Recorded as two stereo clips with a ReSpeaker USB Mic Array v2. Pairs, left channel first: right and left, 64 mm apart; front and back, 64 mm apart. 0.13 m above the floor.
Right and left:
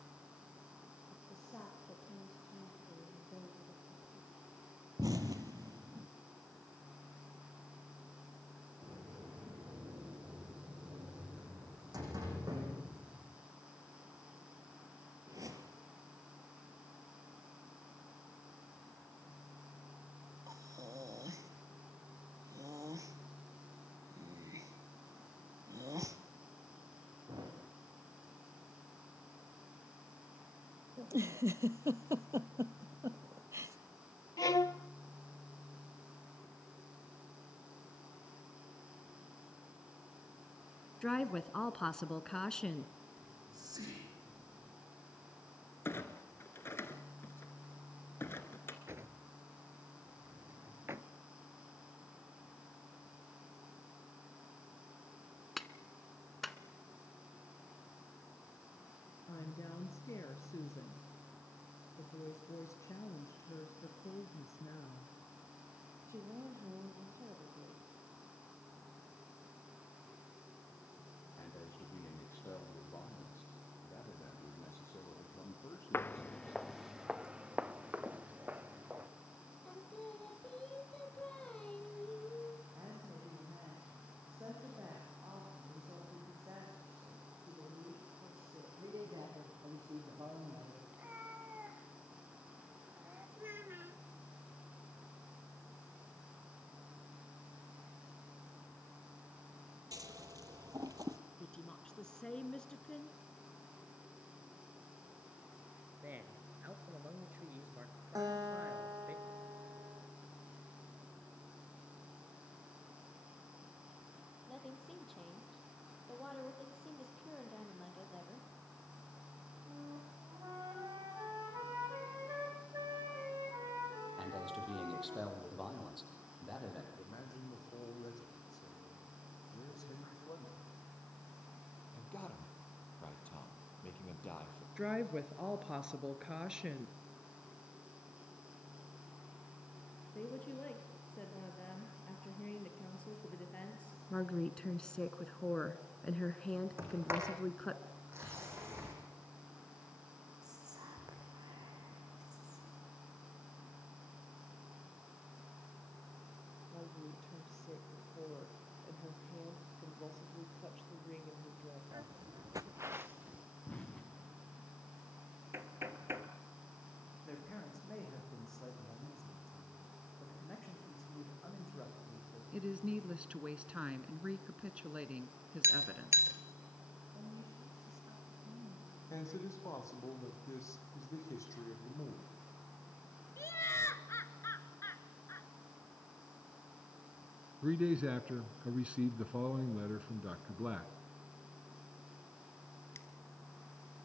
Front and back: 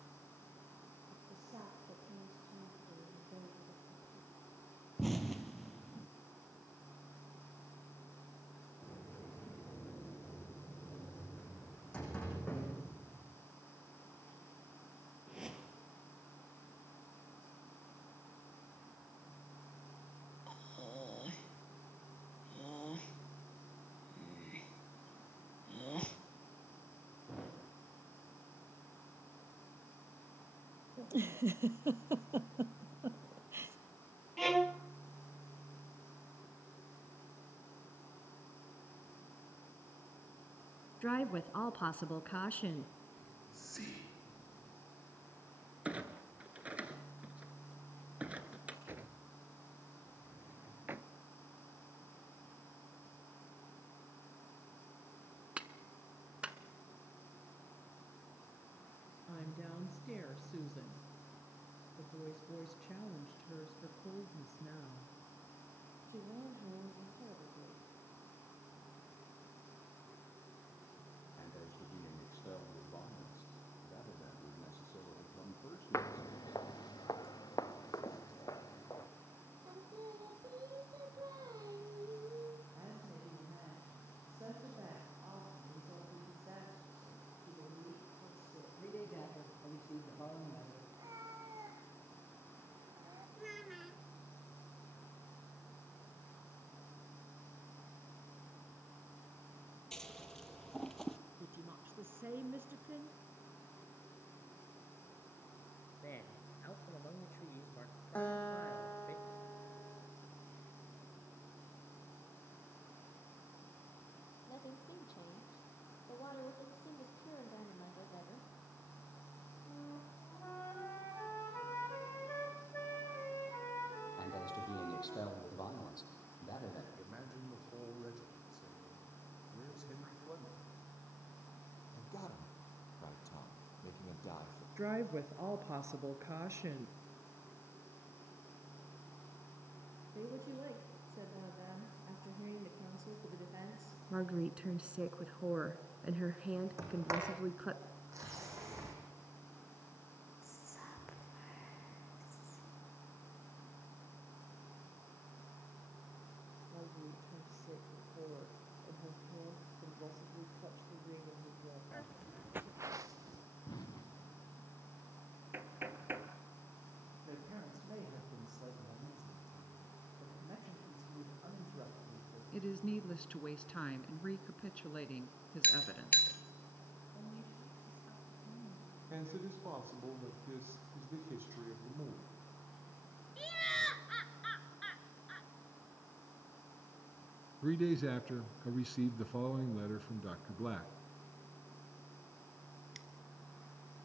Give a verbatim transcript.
Drive with all possible caution. I'm downstairs, Susan. The boy's voice challenged hers for coldness now. She ran home incredibly. And as to being expelled with violence, that event would necessarily come first. As may be imagined, such a bath often resulted disastrously to the weak or sick. Three days after, I received the following letter. Pretty much the same, Mister Finn. There, out from among the trees marked a pile of big. Nothing seemed changed. The water was seemed as pure in Dynamite as ever. And as to being expelled with violence, that event. Imagine the whole regiment saying, "Where's Henry Fleming?" "I've got him," cried Tom, making a dive for it. Drive with all possible caution. Say what you like, said one of them, after hearing the counsel for the defense. Marguerite turned sick with horror, and her hand convulsively clutched. Marguerite turned sick with horror, and her hand convulsively clutched the ring in her dress. Their parents may have been slightly uneasy, but the connection continued uninterruptedly. It is needless to waste time in recapitulating his evidence. Hence it is possible that this is the history of the movie. Three days after, I received the following letter from Doctor Black.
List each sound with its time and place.
1.1 s a woman speaking: 170° right, 5 m
5.0 s an explosion: 90° left, 2 m
8.8 s a sliding door: 70° left, 8.5 m
15.3 s a whoosh: 100° left, 2 m
20.5 s breathing: 70° left, 1.3 m
27.3 s a thud: 90° left, 6.5 m
31.0 s a giggle: 130° left, 0.6 m
34.4 s a violin: 85° right, 0.7 m
41.0 s a woman speaking: 25° right, 1.1 m
43.2 s whispering: 90° left, 8.5 m
45.9 s a clunk: 120° right, 1.9 m
48.9 s a drawer: 130° left, 0.5 m
55.6 s a clap: 175° right, 1.2 m
59.3 s a woman speaking: 90° right, 2 m
66.1 s a woman speaking: 135° left, 5 m
71.4 s a man speaking: 40° right, 4.5 m
75.9 s footsteps: 35° right, 0.5 m; by 79.1 s 30° left, 2 m
79.6 s singing: 165° right, 1.8 m
82.7 s a woman speaking: 135° left, 8.5 m
88.8 s a man speaking: 70° left, 9.5 m
90.9 s a cat meowing: 155° left, 4 m
93.4 s a child speaking: 90° left, 0.8 m
99.9 s scissors: 80° left, 1.9 m
101.4 s a woman speaking: 160° right, 1.4 m
106.0 s a man speaking: 40° left, 2.5 m
108.2 s a guitar: 70° left, 6.5 m
114.5 s a woman speaking: straight ahead, 4 m
119.7 s a flute: 60° left, 10 m
124.2 s a man speaking: 5° left, 5.5 m
126.9 s a man speaking: 100° right, 6.5 m
131.9 s a man speaking: 20° right, 3 m
134.8 s a woman speaking: 165° left, 1.6 m
140.2 s a woman speaking: 155° right, 3 m
144.1 s a woman speaking: 145° right, 1.4 m
146.8 s a sliding door: 140° left, 6.5 m
150.4 s whispering: 95° left, 7.5 m
156.7 s a woman speaking: 170° right, 3 m
161.9 s footsteps: 60° left, 0.8 m; by 163.4 s 160° left, 1.4 m
163.7 s an explosion: 15° right, 2 m
165.5 s knocking: 130° left, 1.6 m
167.2 s a man speaking: 175° right, 7.5 m
172.5 s a woman speaking: 50° left, 1.1 m
175.6 s tapping: 60° left, 1.5 m
177.1 s a woman speaking: 70° left, 10 m
179.1 s a man speaking: 130° right, 5 m
183.4 s laughter: 80° right, 1.4 m
187.6 s a man speaking: 90° left, 1.1 m
192.9 s a finger snap: 95° right, 1.7 m